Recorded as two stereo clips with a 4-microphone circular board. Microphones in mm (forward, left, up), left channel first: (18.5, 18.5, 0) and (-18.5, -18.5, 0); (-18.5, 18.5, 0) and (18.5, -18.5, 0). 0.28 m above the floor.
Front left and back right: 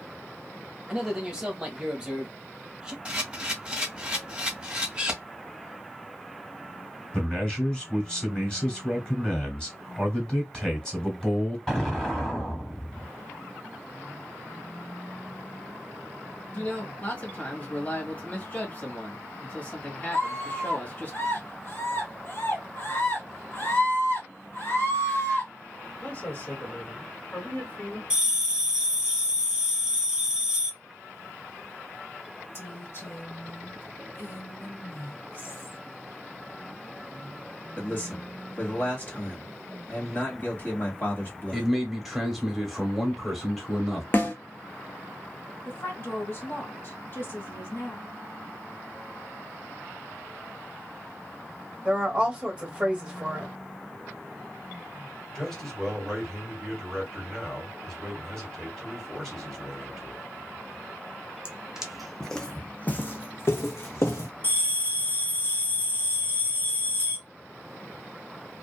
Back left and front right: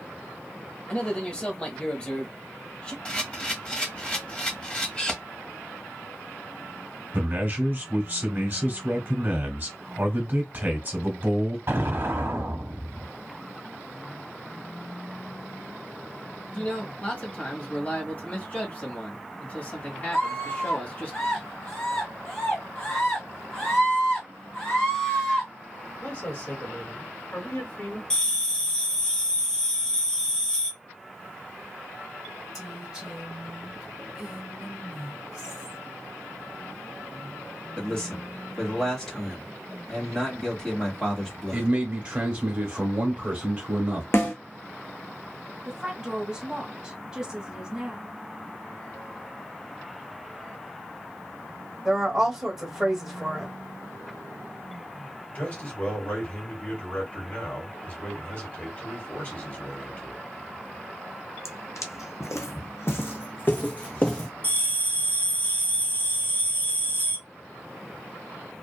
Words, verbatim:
Another than yourself might here observe. The measures which Sunesis recommends are the dictates of a bold... You know, lots of times we're liable to misjudge someone until something happens to show us just... I'm so sick of it. Are we at Phoenix? D J in the mix. But listen, for the last time, I am not guilty of my father's blood. It may be transmitted from one person to another. The front door was locked, just as it is now. There are all sorts of phrases for it. Just as well write him to be a director now as wait and hesitate till he forces his way into it.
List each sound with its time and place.
0.9 s a man speaking: 170° left, 1.1 m
3.0 s a camera shutter: straight behind, 1.2 m
7.1 s a man speaking: 25° right, 1.1 m
11.7 s an explosion: 35° right, 1.0 m
16.5 s a man speaking: 90° left, 1.4 m
20.1 s a scream: 70° left, 1.6 m
26.0 s a man speaking: 90° left, 1.8 m
28.1 s a bell: 175° left, 1.6 m
32.5 s a woman speaking: 40° left, 1.8 m
37.8 s a man speaking: 65° left, 1.5 m
41.5 s a man speaking: 60° right, 1.1 m
44.1 s a snare drum: 95° left, 1.2 m
45.6 s a woman speaking: 25° left, 1.3 m
51.9 s a woman speaking: 120° right, 0.9 m
55.4 s a man speaking: 125° left, 1.7 m
61.5 s footsteps: 155° left, 0.8 m; by 64.3 s 70° left, 1.2 m
64.4 s a bell: 95° left, 2.5 m